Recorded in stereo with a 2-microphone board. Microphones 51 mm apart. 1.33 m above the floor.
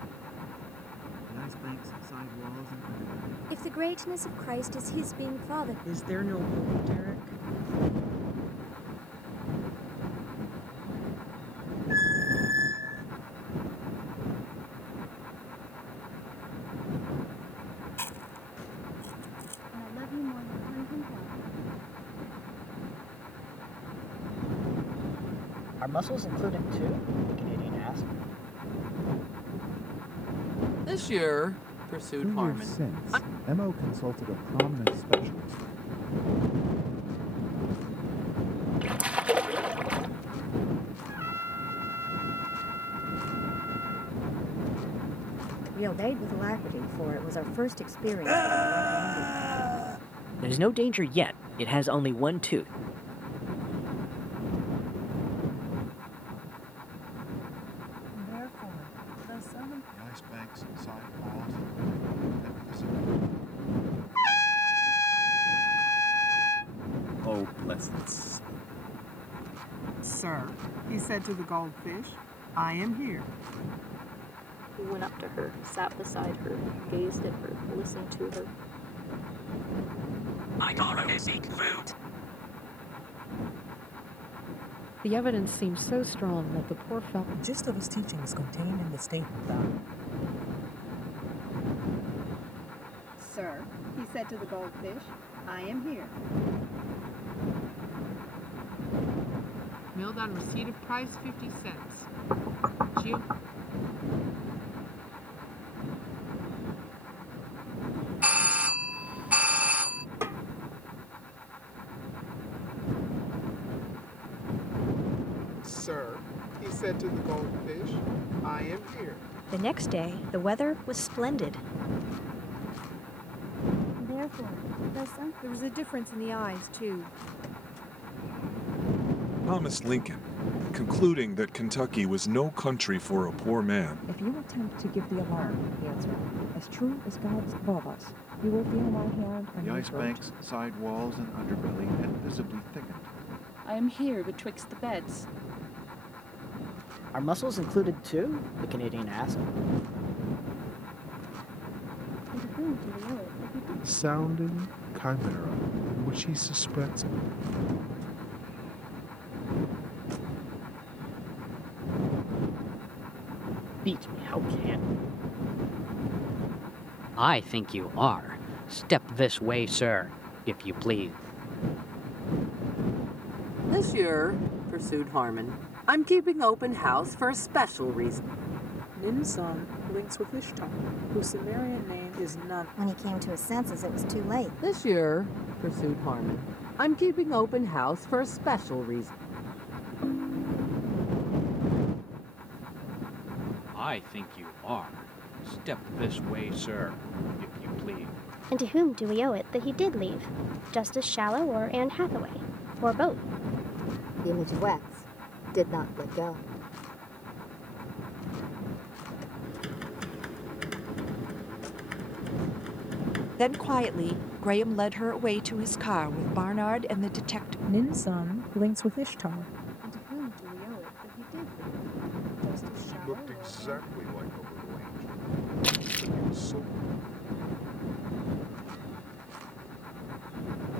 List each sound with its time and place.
1.3 s a man speaking: 60° right (ahead or behind)
3.5 s a woman speaking: 65° right (ahead or behind)
5.8 s a woman speaking: 10° right (ahead or behind)
11.9 s a squeak: 75° right (ahead or behind)
18.0 s chewing: 50° left (ahead or behind)
19.7 s a woman speaking: 60° left (ahead or behind)
25.8 s a man speaking: 20° right (ahead or behind)
30.9 s a woman speaking: centre (ahead or behind)
32.2 s a man speaking: 55° right (ahead or behind)
34.6 s knocking: 35° left (ahead or behind)
38.8 s a splash: 25° right (ahead or behind)
41.1 s a trumpet: 55° right (ahead or behind)
45.8 s a woman speaking: 65° left (ahead or behind)
48.2 s a shout: 65° right (ahead or behind)
50.4 s a man speaking: 25° left (ahead or behind)
58.1 s a woman speaking: 60° left (ahead or behind)
59.9 s a man speaking: centre (ahead or behind)
64.2 s a trumpet: 70° left (ahead or behind)
67.2 s a man speaking: 45° left (ahead or behind)
70.0 s a woman speaking: 45° right (ahead or behind)
74.8 s a woman speaking: 45° right (ahead or behind)
80.6 s whispering: 80° left
85.0 s a woman speaking: 30° left (ahead or behind)
87.3 s a woman speaking: 65° right (ahead or behind)
93.2 s a woman speaking: 20° right (ahead or behind)
100.0 s a woman speaking: 25° left (ahead or behind)
102.3 s knocking: 60° right (ahead or behind)
108.2 s a doorbell: 25° right (ahead or behind)
110.2 s a snare drum: 55° right (ahead or behind)
115.6 s a woman speaking: 15° left (ahead or behind)
119.5 s a woman speaking: 10° left (ahead or behind)
124.0 s a woman speaking: 60° right (ahead or behind)
125.4 s a woman speaking: 35° left (ahead or behind)
129.5 s a man speaking: 5° left (ahead or behind)
134.1 s a woman speaking: 70° left (ahead or behind)
139.6 s a man speaking: 30° right (ahead or behind)
143.7 s a woman speaking: 5° left (ahead or behind)
147.1 s a man speaking: 5° right (ahead or behind)
152.3 s a woman speaking: 20° left (ahead or behind)
153.8 s a man speaking: 25° right (ahead or behind)
163.8 s a man speaking: 20° right (ahead or behind)
167.2 s a man speaking: 15° left (ahead or behind)
173.7 s a woman speaking: 65° right (ahead or behind)
179.0 s a woman speaking: 85° right
182.8 s a woman speaking: 85° right
184.6 s a woman speaking: 80° left
190.0 s a ringtone: 45° left (ahead or behind)
193.7 s a man speaking: 15° left (ahead or behind)
198.5 s a woman speaking: 20° right (ahead or behind)
204.2 s a woman speaking: 65° left (ahead or behind)
209.4 s typing on a keyboard: 15° right (ahead or behind)
213.4 s a woman speaking: 20° left (ahead or behind)
217.7 s a woman speaking: 60° right (ahead or behind)
219.8 s a woman speaking: 75° right (ahead or behind)
222.9 s a man speaking: centre (ahead or behind)
225.6 s crumpling: 30° left (ahead or behind)